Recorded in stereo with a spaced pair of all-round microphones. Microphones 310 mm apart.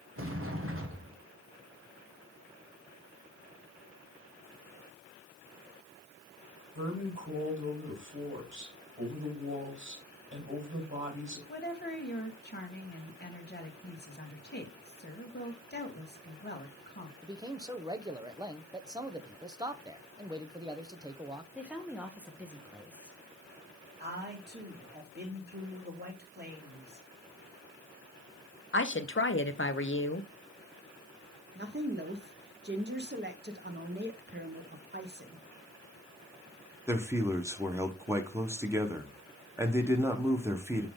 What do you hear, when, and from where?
0.2 s a sliding door: 45° right (ahead or behind), 0.9 m
6.8 s a woman speaking: 40° right (ahead or behind), 4 m
11.5 s a woman speaking: 30° left (ahead or behind), 1.6 m
17.2 s a man speaking: 15° right (ahead or behind), 0.7 m
21.6 s a woman speaking: 5° right (ahead or behind), 1.3 m
24.0 s a man speaking: 30° right (ahead or behind), 2.5 m
28.7 s a woman speaking: 40° left (ahead or behind), 0.8 m
31.6 s a woman speaking: 35° right (ahead or behind), 1.1 m
36.9 s a man speaking: 10° right (ahead or behind), 1.2 m